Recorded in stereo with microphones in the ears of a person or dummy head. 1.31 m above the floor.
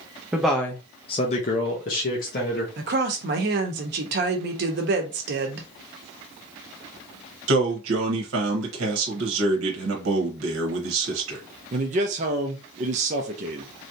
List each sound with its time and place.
0.3 s a man speaking: 5° right (ahead or behind), 0.6 m; by 2.7 s 45° left (ahead or behind), 1.1 m
2.8 s a woman speaking: 55° right (ahead or behind), 0.8 m
7.5 s a man speaking: 80° right, 1.0 m
11.7 s a man speaking: 35° right (ahead or behind), 0.6 m